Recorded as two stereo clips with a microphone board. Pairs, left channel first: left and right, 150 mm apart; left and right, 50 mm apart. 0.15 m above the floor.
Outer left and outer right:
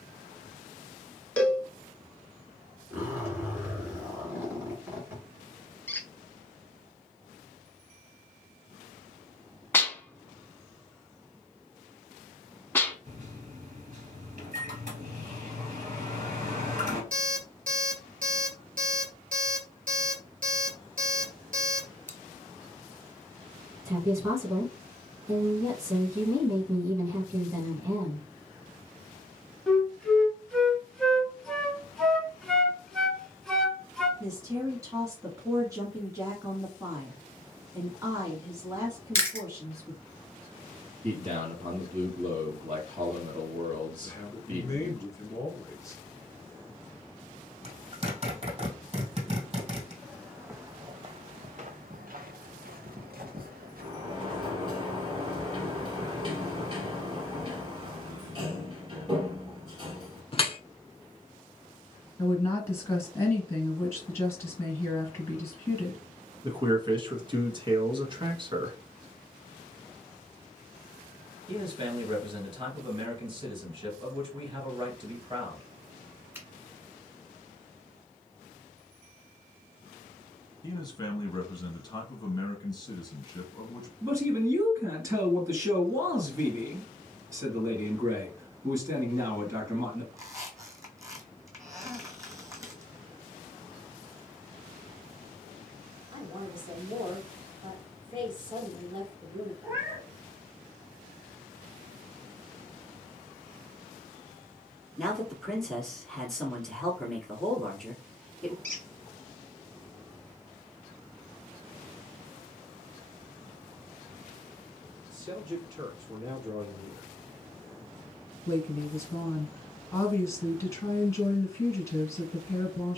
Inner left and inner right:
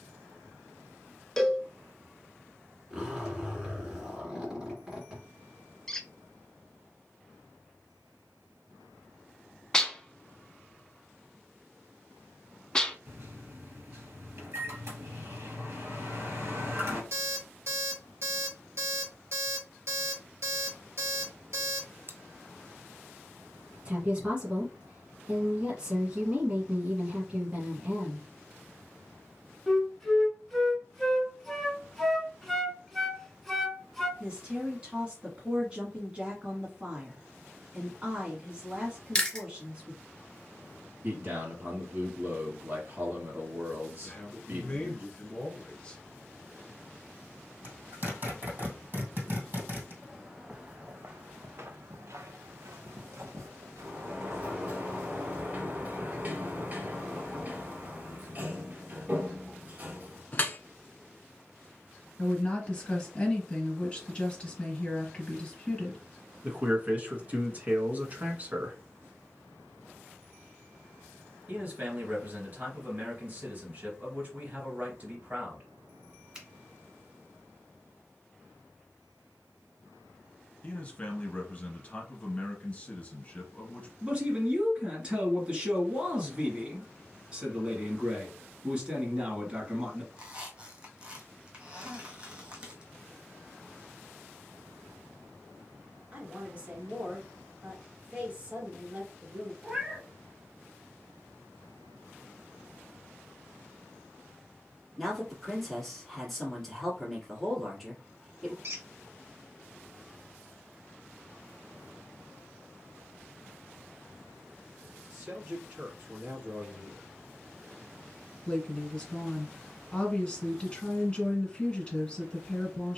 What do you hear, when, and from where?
1.4 s a cowbell: 10° left (ahead or behind), 0.9 m
2.9 s a zipper: 15° right (ahead or behind), 2.0 m
5.9 s a squeak: 15° left (ahead or behind), 0.6 m
9.7 s dishes clattering: 15° left (ahead or behind), 0.7 m
13.1 s a microwave: 60° right (ahead or behind), 2 m
17.1 s an alarm clock: 65° right (ahead or behind), 1.6 m
22.1 s chewing: 50° right (ahead or behind), 0.6 m
23.9 s a woman speaking: 25° right (ahead or behind), 1.4 m
29.7 s a flute: 5° left (ahead or behind), 0.8 m
34.2 s a woman speaking: 25° right (ahead or behind), 1.3 m
39.1 s chewing: 15° left (ahead or behind), 2 m
41.0 s a man speaking: 50° right (ahead or behind), 2.5 m
44.0 s a man speaking: 20° left (ahead or behind), 1.1 m
47.6 s a zipper: 45° right (ahead or behind), 2.5 m
50.0 s footsteps: 10° right (ahead or behind), 1.1 m; by 54.4 s 70° right (ahead or behind), 1.8 m
53.8 s a sliding door: 35° right (ahead or behind), 2.5 m
60.3 s dripping: 40° left (ahead or behind), 0.5 m
62.2 s a woman speaking: 20° left (ahead or behind), 1.7 m
66.4 s a man speaking: 35° right (ahead or behind), 1.2 m
71.5 s a man speaking: 35° right (ahead or behind), 2.5 m
76.3 s a finger snap: 15° right (ahead or behind), 1.6 m
80.6 s a man speaking: 30° left (ahead or behind), 1.4 m
84.0 s a man speaking: 20° right (ahead or behind), 2.5 m
90.1 s a squeak: 20° right (ahead or behind), 1.1 m
96.1 s a woman speaking: 35° right (ahead or behind), 2.5 m
99.6 s a cat meowing: 15° right (ahead or behind), 1.1 m
105.0 s a man speaking: centre (ahead or behind), 1.5 m
108.6 s a squeak: 55° right (ahead or behind), 2 m
115.1 s a man speaking: 25° right (ahead or behind), 1.7 m
118.5 s a woman speaking: 20° left (ahead or behind), 1.5 m